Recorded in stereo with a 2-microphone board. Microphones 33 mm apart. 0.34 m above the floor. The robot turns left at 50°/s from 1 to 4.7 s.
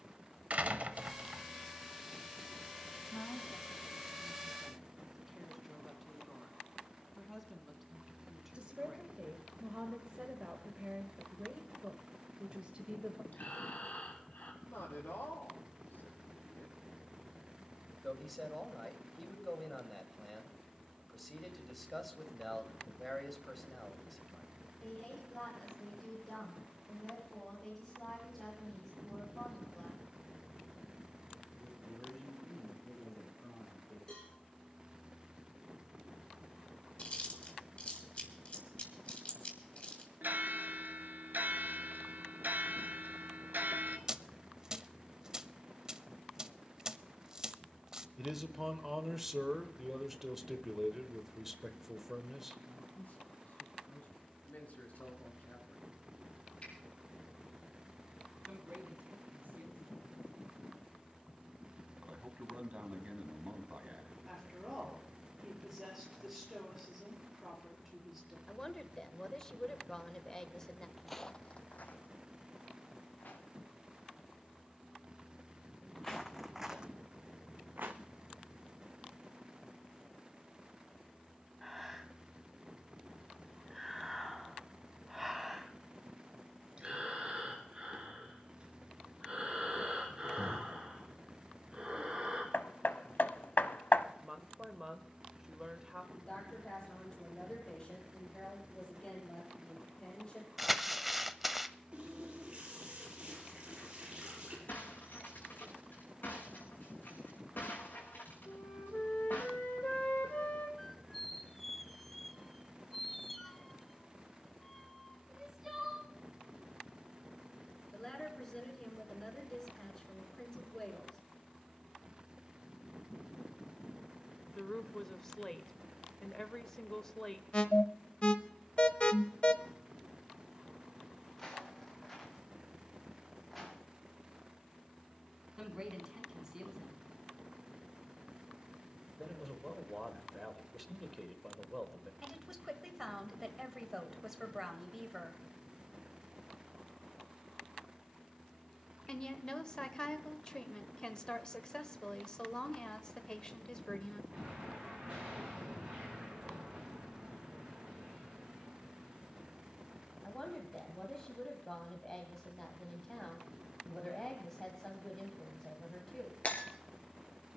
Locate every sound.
0.5 s a door slam: 55° right (ahead or behind), 0.9 m; by 1.5 s 50° right (ahead or behind), 0.9 m
3.1 s a woman speaking: 75° left, 3 m; by 9.2 s 10° right, 3 m
8.5 s a woman speaking: 35° right (ahead or behind), 1.6 m
13.3 s breathing: 65° left (ahead or behind), 1.9 m
14.6 s a man speaking: 80° left, 7 m
18.0 s a man speaking: centre (ahead or behind), 2.0 m
24.8 s a woman speaking: 10° left (ahead or behind), 7.5 m
31.6 s a man speaking: 5° left (ahead or behind), 7 m
34.1 s a cowbell: 25° left (ahead or behind), 7.5 m
37.0 s chewing: 40° left (ahead or behind), 2.5 m
40.2 s a bell: 75° right (ahead or behind), 1.1 m
44.1 s a dropped coin: 25° right (ahead or behind), 0.5 m
48.2 s a man speaking: 10° right (ahead or behind), 1.0 m
52.6 s a man speaking: 55° left (ahead or behind), 2.5 m
54.5 s a man speaking: 55° left (ahead or behind), 4.5 m
56.6 s a finger snap: 40° left (ahead or behind), 6.5 m
58.5 s a man speaking: 60° right (ahead or behind), 4 m
62.0 s a man speaking: 45° right (ahead or behind), 1.9 m
64.3 s a woman speaking: 5° right (ahead or behind), 6 m
68.5 s a woman speaking: 20° left (ahead or behind), 1.2 m
71.0 s footsteps: 10° right (ahead or behind), 0.6 m; by 73.5 s 75° left (ahead or behind), 3 m
76.0 s footsteps: 10° left (ahead or behind), 1.8 m; by 78.0 s 70° right (ahead or behind), 1.7 m
81.6 s breathing: 5° right (ahead or behind), 1.3 m
86.8 s breathing: 25° right (ahead or behind), 3 m
92.5 s hammering: 75° left (ahead or behind), 0.8 m
94.2 s a woman speaking: 20° right (ahead or behind), 0.9 m
96.1 s a woman speaking: 20° left (ahead or behind), 7.5 m
100.6 s crumpling: 5° right (ahead or behind), 0.6 m
101.9 s a running tap: 30° right (ahead or behind), 6 m
104.7 s breaking glass: 85° left, 7.5 m
108.5 s a flute: 50° left (ahead or behind), 2.5 m
110.8 s a squeak: 5° left (ahead or behind), 0.8 m
115.3 s crying: 10° right (ahead or behind), 2 m
117.9 s a woman speaking: 15° left (ahead or behind), 4.5 m
124.5 s a woman speaking: 15° left (ahead or behind), 0.9 m
127.5 s an alarm: 35° left (ahead or behind), 0.8 m
131.3 s footsteps: 15° left (ahead or behind), 5 m; by 133.8 s centre (ahead or behind), 5.5 m
135.6 s a man speaking: 20° right (ahead or behind), 3 m
139.2 s a man speaking: 5° right (ahead or behind), 1.5 m
142.2 s a woman speaking: 10° right (ahead or behind), 1.6 m
149.1 s a woman speaking: 25° left (ahead or behind), 1.0 m
154.3 s an explosion: 30° right (ahead or behind), 7.5 m
160.2 s a woman speaking: 20° left (ahead or behind), 1.7 m
166.4 s breaking glass: 50° left (ahead or behind), 2.5 m